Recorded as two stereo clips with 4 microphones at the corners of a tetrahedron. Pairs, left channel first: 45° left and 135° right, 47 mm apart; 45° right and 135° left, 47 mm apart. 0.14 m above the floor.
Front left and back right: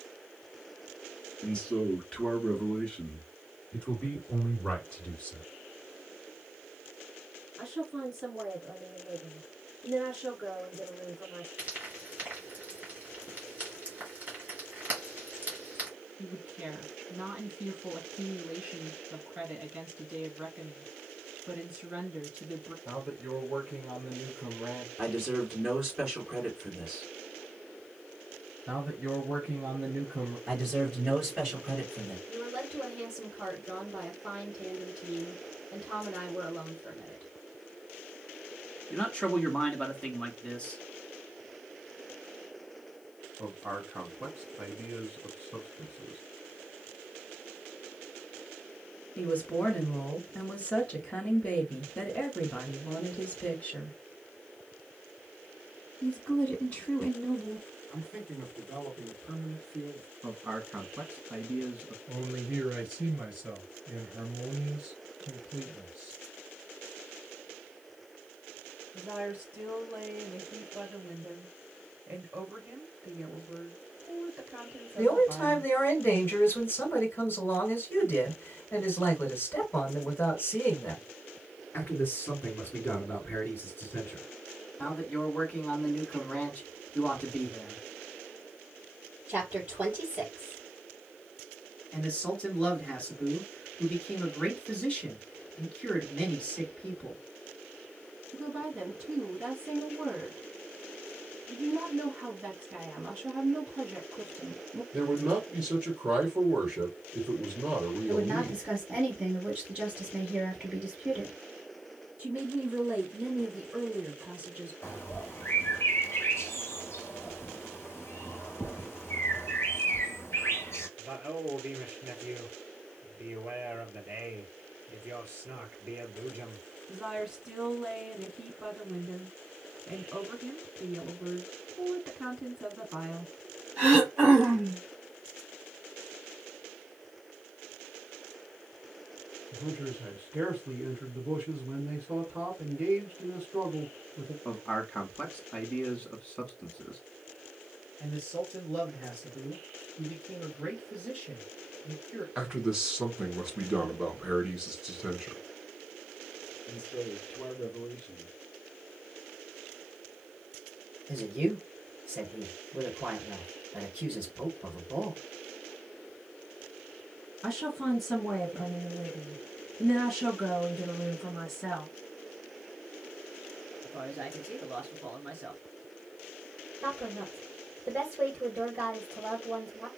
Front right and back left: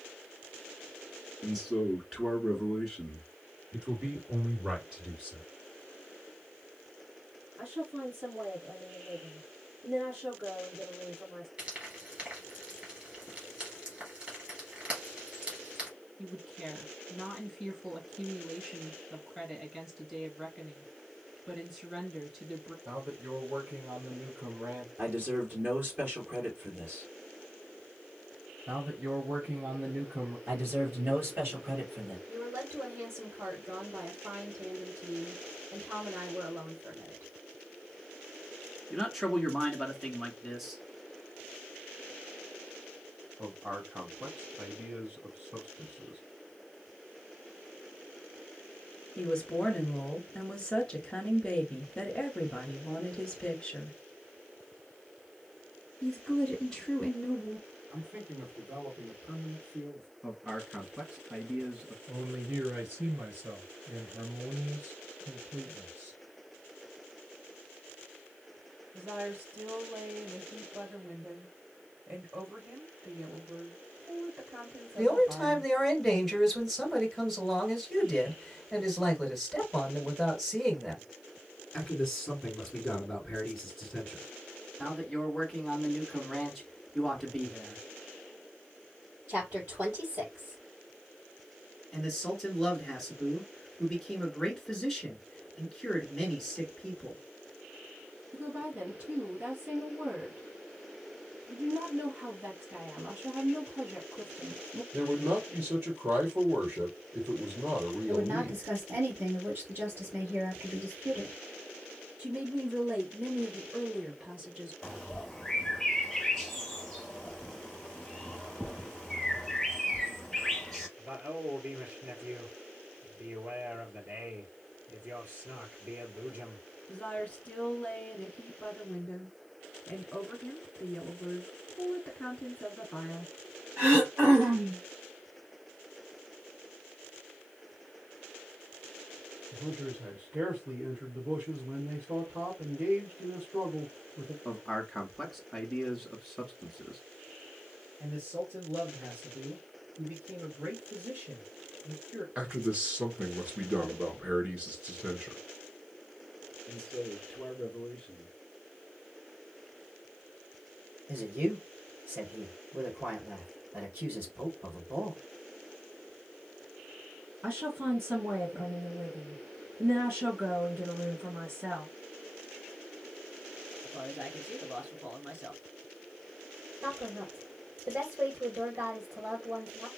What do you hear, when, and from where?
1.4 s a man speaking: 55° left, 1.3 m
3.7 s a man speaking: 90° left, 1.9 m
7.6 s a woman speaking: 145° left, 1.7 m
11.6 s frying: straight behind, 2 m
16.2 s a woman speaking: 170° right, 1.5 m
22.9 s a man speaking: 155° left, 2.5 m
25.0 s a man speaking: 150° left, 2 m
28.7 s a man speaking: 165° left, 2.5 m
30.5 s a man speaking: 150° left, 2.5 m
32.3 s a woman speaking: 160° left, 3 m
38.9 s a man speaking: 60° left, 1.1 m
43.4 s a man speaking: 175° left, 2.5 m
49.2 s a woman speaking: 15° left, 1.2 m
56.0 s a woman speaking: 25° left, 1.8 m
57.9 s a man speaking: 145° left, 2 m
60.2 s a man speaking: 165° right, 1.6 m
62.1 s a man speaking: 165° left, 3 m
68.9 s a woman speaking: 170° left, 2.5 m
75.0 s a man speaking: 50° left, 1.6 m
81.7 s a man speaking: 40° left, 1.9 m
84.8 s a man speaking: 50° left, 1.6 m
89.3 s a woman speaking: 160° left, 3 m
91.9 s a man speaking: 40° left, 1.5 m
98.3 s a woman speaking: 175° left, 2.5 m
104.9 s a man speaking: 155° left, 2.5 m
108.1 s a woman speaking: 160° left, 2.0 m
112.2 s a woman speaking: 170° left, 1.8 m
114.8 s a bird: 40° left, 0.9 m
121.0 s a man speaking: straight behind, 3.5 m
126.9 s a woman speaking: 70° right, 1.1 m
133.8 s throat clearing: 165° left, 2 m
139.5 s a man speaking: 160° left, 2.5 m
144.4 s a man speaking: 60° left, 1.1 m
148.0 s a man speaking: 160° left, 1.8 m
152.3 s a man speaking: 160° left, 1.3 m
156.7 s a man speaking: 25° left, 1.1 m
161.1 s a man speaking: 165° left, 3 m
167.4 s a woman speaking: 140° left, 2 m
173.8 s a man speaking: 175° left, 2.5 m
176.8 s a woman speaking: 165° left, 3 m